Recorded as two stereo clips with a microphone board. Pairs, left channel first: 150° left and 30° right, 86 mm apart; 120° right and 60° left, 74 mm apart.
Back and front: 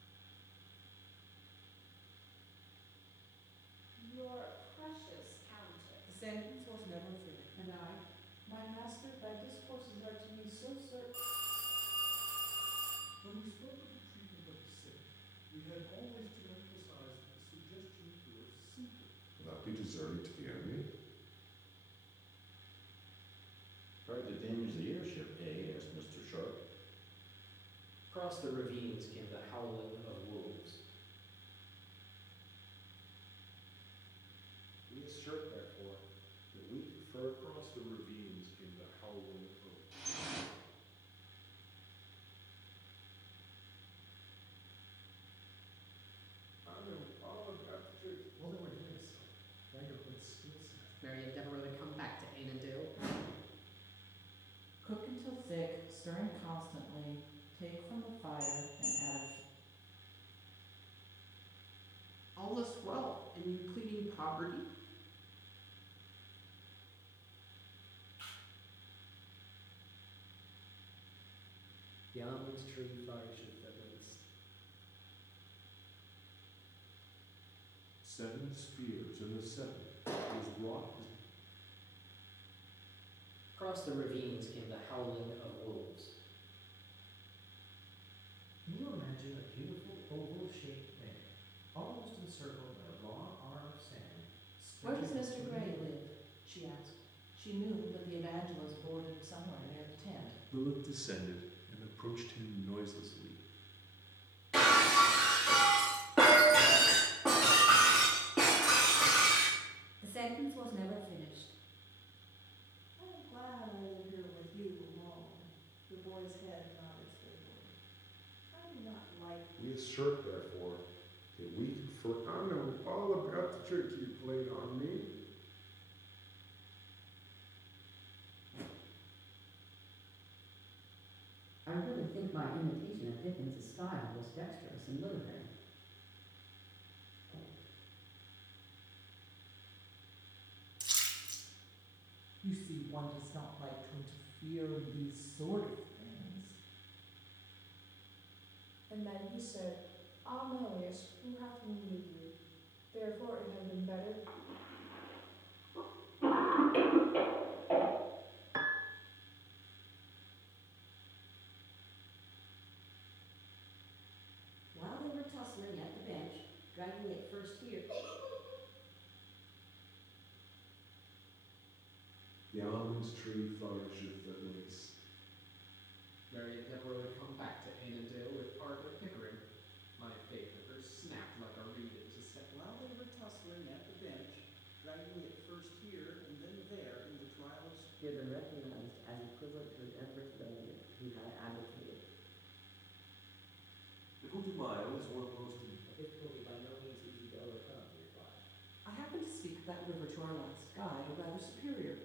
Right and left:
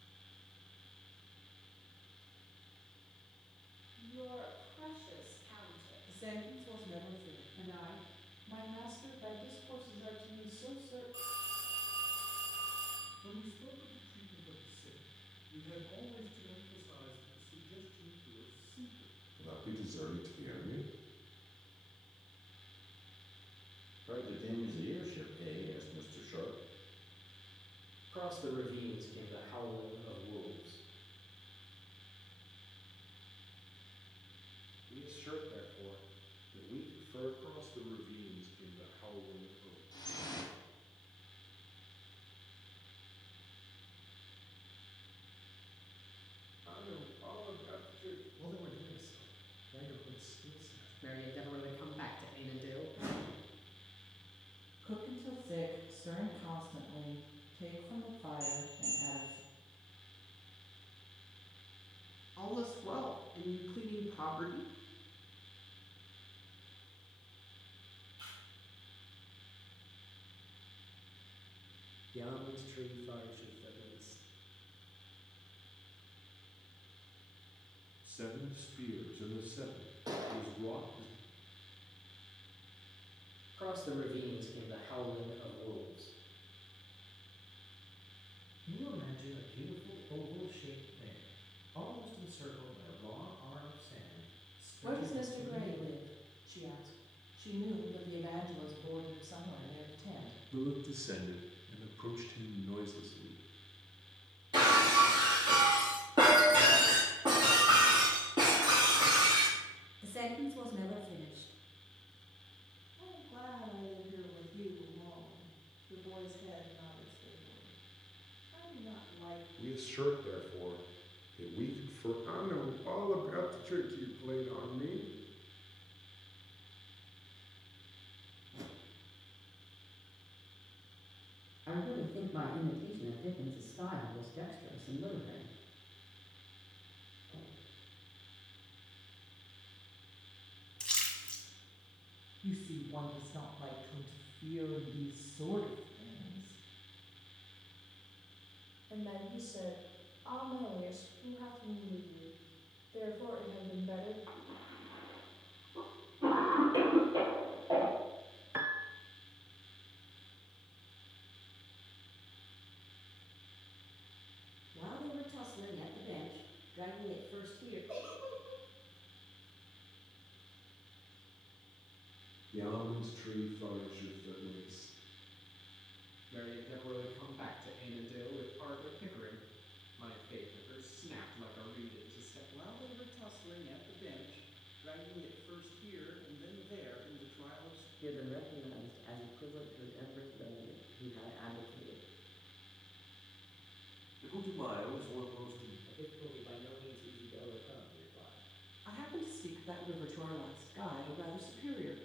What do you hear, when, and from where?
4.0 s a woman speaking: 120° left, 3 m
6.1 s a woman speaking: 60° left, 2 m
7.5 s a woman speaking: 85° left, 3.5 m
11.1 s a phone ringing: 95° left, 2 m
13.2 s a man speaking: 115° left, 2.5 m
19.4 s a man speaking: 55° left, 2.5 m
24.1 s a man speaking: 65° left, 2.5 m
28.1 s a man speaking: 55° left, 3 m
34.9 s a man speaking: 135° left, 1.7 m
37.4 s a man speaking: 90° left, 1.8 m
39.9 s dripping: 115° right, 1.4 m
46.6 s a man speaking: 120° left, 3 m
48.4 s a man speaking: 25° right, 1.4 m
51.0 s a man speaking: 95° right, 1.3 m
53.0 s a whoosh: 95° left, 2 m
54.8 s a woman speaking: 60° left, 2 m
58.4 s a bell: 105° left, 3 m
62.4 s a woman speaking: 145° right, 1.1 m
68.2 s a camera shutter: 85° left, 3 m
72.1 s a man speaking: 85° left, 1.4 m
78.0 s a man speaking: 125° left, 2.0 m
80.1 s a gunshot: 90° left, 1.0 m
83.6 s a man speaking: 55° left, 3 m
88.7 s a man speaking: 5° left, 2.5 m
94.8 s a woman speaking: 45° left, 3 m
100.5 s a man speaking: 50° left, 1.4 m
104.5 s breaking glass: 65° left, 3 m
110.0 s a woman speaking: 30° left, 1.4 m
113.0 s a woman speaking: 95° left, 3 m
119.6 s a man speaking: 155° left, 1.5 m
122.2 s a man speaking: 30° right, 1.5 m
128.5 s a whoosh: 30° left, 0.6 m
131.7 s a man speaking: 10° left, 2.5 m
137.3 s knocking: 90° left, 3.5 m
140.8 s a splash: 40° right, 1.6 m
142.4 s a woman speaking: straight ahead, 1.2 m
148.9 s a woman speaking: 25° left, 3 m
154.3 s a cough: 80° left, 3 m
158.5 s a piano: 10° left, 0.6 m
164.7 s a woman speaking: 45° left, 2 m
167.9 s a giggle: 135° left, 3.5 m
172.5 s a man speaking: 70° left, 3 m
176.3 s a man speaking: 135° left, 3.5 m
182.5 s a woman speaking: 130° left, 2.0 m
188.0 s a man speaking: 45° right, 1.5 m
194.2 s a man speaking: 115° left, 3 m
195.9 s a man speaking: 120° left, 3.5 m
198.8 s a woman speaking: 85° left, 3.5 m